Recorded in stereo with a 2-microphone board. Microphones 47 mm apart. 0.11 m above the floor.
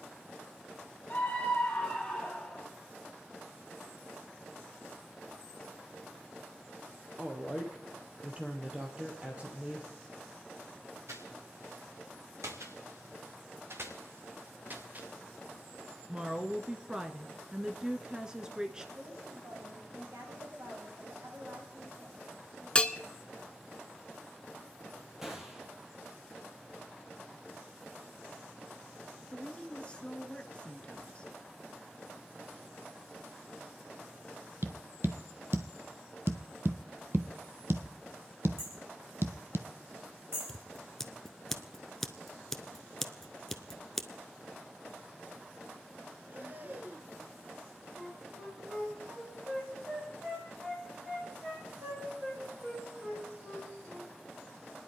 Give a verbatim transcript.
All right, returned the doctor absently. Tomorrow will be Friday, and the Duke has his great show. Slow work sometimes.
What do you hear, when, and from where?
1.1 s a scream: 30° left (ahead or behind), 1.5 m; by 2.7 s centre (ahead or behind), 2.5 m
7.2 s a woman speaking: 30° right (ahead or behind), 3 m
11.1 s footsteps: 90° right, 4 m; by 15.1 s 35° right (ahead or behind), 2.5 m
16.1 s a woman speaking: 15° right (ahead or behind), 1.2 m
18.9 s a woman speaking: 70° right (ahead or behind), 9 m
22.8 s a bell: 20° left (ahead or behind), 0.6 m
25.2 s a gunshot: 10° right (ahead or behind), 2 m
29.3 s a woman speaking: 20° left (ahead or behind), 1.5 m
34.6 s tapping: 55° right (ahead or behind), 0.9 m
38.6 s hammering: 60° right (ahead or behind), 7 m
40.5 s scissors: 5° left (ahead or behind), 0.8 m
46.3 s breathing: 45° right (ahead or behind), 1.1 m
48.0 s a flute: 30° right (ahead or behind), 5 m